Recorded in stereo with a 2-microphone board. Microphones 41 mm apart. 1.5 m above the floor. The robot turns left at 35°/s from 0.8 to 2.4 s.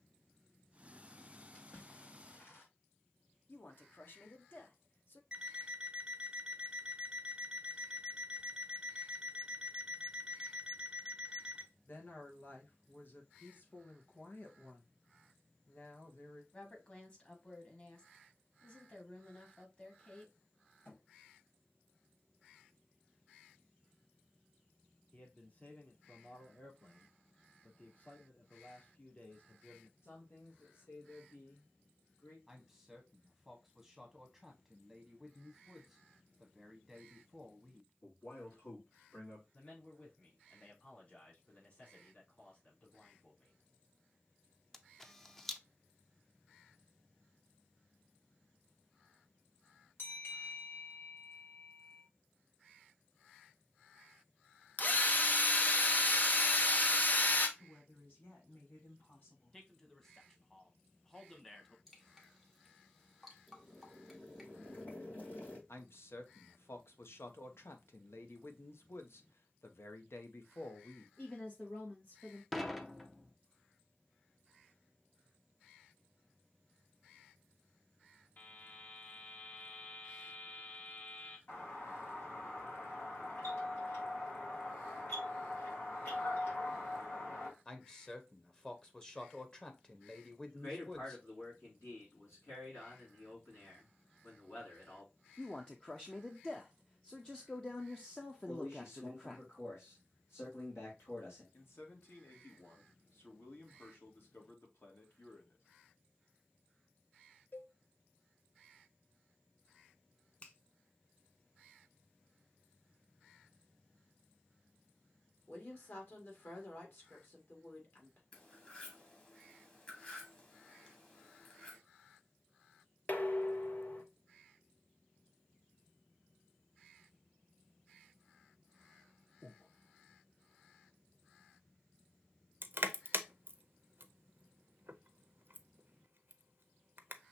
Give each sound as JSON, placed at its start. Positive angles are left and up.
{"t": 1.6, "sound": "a splash", "side_deg": 50, "distance_m": 2.0}
{"t": 3.5, "sound": "a man speaking", "side_deg": 55, "distance_m": 1.0}
{"t": 5.3, "sound": "an alarm clock", "side_deg": -20, "distance_m": 1.1}
{"t": 11.8, "sound": "a woman speaking", "side_deg": 45, "distance_m": 1.1}
{"t": 16.5, "sound": "a woman speaking", "side_deg": 35, "distance_m": 1.7}
{"t": 20.9, "sound": "a thud", "side_deg": 55, "distance_m": 3.5}
{"t": 25.1, "sound": "a man speaking", "side_deg": 35, "distance_m": 3.5}
{"t": 30.0, "sound": "a man speaking", "side_deg": 75, "distance_m": 1.3}
{"t": 32.5, "sound": "a man speaking", "side_deg": 10, "distance_m": 1.0}
{"t": 38.0, "sound": "a man speaking", "side_deg": 80, "distance_m": 2.5}
{"t": 39.5, "sound": "a man speaking", "side_deg": 45, "distance_m": 3.0}
{"t": 44.7, "sound": "a camera shutter", "side_deg": 10, "distance_m": 0.5}
{"t": 50.0, "sound": "a bell", "side_deg": 65, "distance_m": 2.5}
{"t": 54.8, "sound": "a drill", "side_deg": 45, "distance_m": 0.8}
{"t": 57.6, "sound": "a woman speaking", "side_deg": 50, "distance_m": 3.5}
{"t": 59.5, "sound": "a man speaking", "side_deg": 15, "distance_m": 1.1}
{"t": 61.9, "sound": "dripping", "side_deg": 5, "distance_m": 1.0}
{"t": 63.5, "sound": "boiling", "side_deg": 50, "distance_m": 2.0}
{"t": 65.7, "sound": "a man speaking", "side_deg": 80, "distance_m": 0.9}
{"t": 71.2, "sound": "a woman speaking", "side_deg": 45, "distance_m": 1.4}
{"t": 72.5, "sound": "dishes clattering", "side_deg": 5, "distance_m": 0.5}
{"t": 78.4, "sound": "a buzzer", "side_deg": 40, "distance_m": 0.9}
{"t": 81.5, "sound": "a doorbell", "side_deg": 70, "distance_m": 3.0}
{"t": 87.7, "sound": "a man speaking", "side_deg": 20, "distance_m": 0.9}
{"t": 90.5, "sound": "a man speaking", "side_deg": 75, "distance_m": 4.5}
{"t": 95.4, "sound": "a man speaking", "side_deg": 20, "distance_m": 0.6}
{"t": 98.5, "sound": "a man speaking", "side_deg": 85, "distance_m": 2.0}
{"t": 101.5, "sound": "a man speaking", "side_deg": 65, "distance_m": 1.7}
{"t": 107.5, "sound": "a cowbell", "side_deg": 50, "distance_m": 0.7}
{"t": 110.4, "sound": "a finger snap", "side_deg": 35, "distance_m": 0.9}
{"t": 115.5, "sound": "a woman speaking", "side_deg": 55, "distance_m": 2.0}
{"t": 118.3, "sound": "cutlery clinking", "side_deg": 30, "distance_m": 1.8}
{"t": 123.1, "sound": "dishes clattering", "side_deg": 40, "distance_m": 0.6}
{"t": 129.4, "sound": "breathing", "side_deg": 50, "distance_m": 0.5}
{"t": 132.6, "sound": "crushing", "side_deg": -55, "distance_m": 0.6}